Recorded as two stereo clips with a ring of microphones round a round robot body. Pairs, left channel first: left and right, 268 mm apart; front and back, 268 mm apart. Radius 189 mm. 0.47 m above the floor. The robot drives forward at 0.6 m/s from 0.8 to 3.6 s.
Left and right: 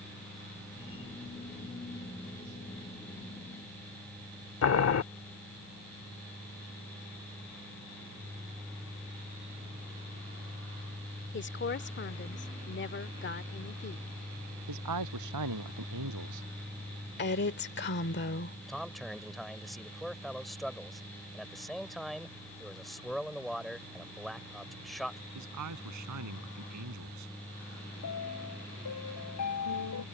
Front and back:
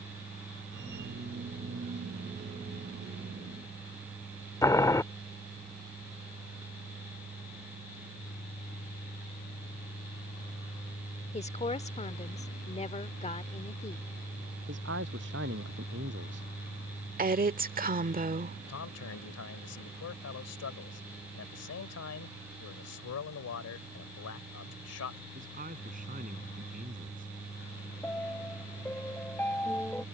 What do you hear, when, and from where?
4.6 s boiling: 75° left
11.3 s a woman speaking: 60° left
14.7 s a man speaking: 120° right
17.2 s a woman speaking: 130° left
18.7 s a man speaking: straight ahead
25.4 s a man speaking: 110° right
28.0 s a piano: 85° left